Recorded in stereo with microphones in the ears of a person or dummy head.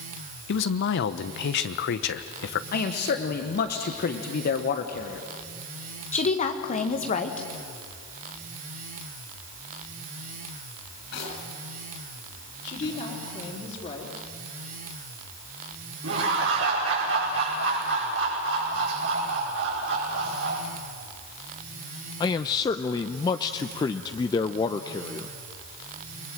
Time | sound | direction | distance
0.5 | a man speaking | 65° left (ahead or behind) | 1.0 m
2.7 | a man speaking | 55° left (ahead or behind) | 1.5 m
6.1 | a woman speaking | 45° left (ahead or behind) | 1.8 m
10.8 | cutlery clinking | 70° left (ahead or behind) | 9 m
12.6 | a woman speaking | 40° left (ahead or behind) | 3.5 m
16.0 | laughter | 75° right (ahead or behind) | 5 m
22.2 | a man speaking | 25° left (ahead or behind) | 0.7 m